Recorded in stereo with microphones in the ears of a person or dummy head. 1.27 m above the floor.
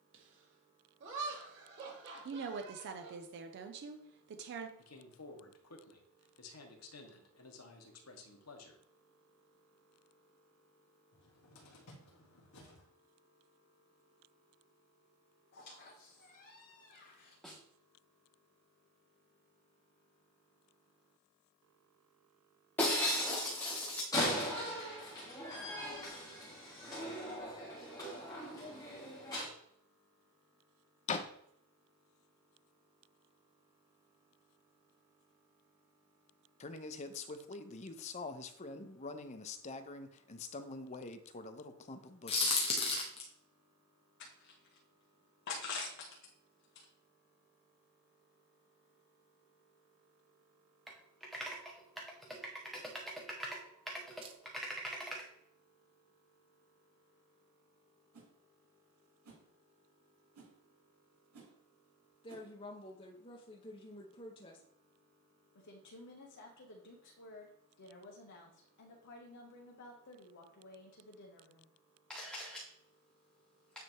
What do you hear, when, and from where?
0.1 s laughter: 65° right (ahead or behind), 1.9 m; by 3.2 s 50° right (ahead or behind), 3.5 m
2.2 s a woman speaking: 60° right (ahead or behind), 0.6 m
4.8 s a man speaking: 75° left (ahead or behind), 1.3 m
11.1 s a cupboard door: 70° left (ahead or behind), 1.7 m
15.5 s a squeak: 45° left (ahead or behind), 1.4 m
17.4 s a snare drum: 5° left (ahead or behind), 1.0 m
22.8 s breaking glass: 10° left (ahead or behind), 1.1 m
24.1 s a door slam: 20° left (ahead or behind), 1.8 m
31.1 s a door slam: 40° left (ahead or behind), 0.5 m
36.6 s a man speaking: 40° left (ahead or behind), 0.6 m
42.3 s a crack: 30° left (ahead or behind), 0.9 m
44.2 s crushing: 60° left (ahead or behind), 1.4 m
50.9 s typing on a keyboard: centre (ahead or behind), 0.9 m
54.2 s a camera shutter: 30° right (ahead or behind), 0.9 m
58.1 s a whoosh: 90° right, 4 m
62.2 s a woman speaking: 30° left (ahead or behind), 0.7 m
65.5 s a woman speaking: 60° left (ahead or behind), 1.3 m
72.1 s a camera shutter: 5° left (ahead or behind), 1.8 m